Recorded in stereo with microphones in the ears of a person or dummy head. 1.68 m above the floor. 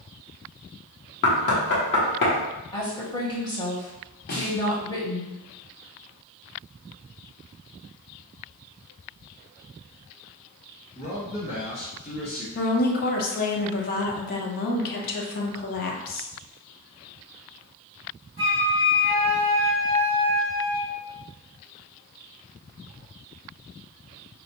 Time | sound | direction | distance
1.2 | knocking | 55° left (ahead or behind) | 1.0 m
2.7 | a woman speaking | 25° left (ahead or behind) | 1.1 m
4.3 | a snare drum | 50° left (ahead or behind) | 0.9 m
10.9 | a man speaking | 50° left (ahead or behind) | 1.5 m
12.6 | a woman speaking | 50° left (ahead or behind) | 0.8 m
18.4 | a flute | 30° left (ahead or behind) | 1.5 m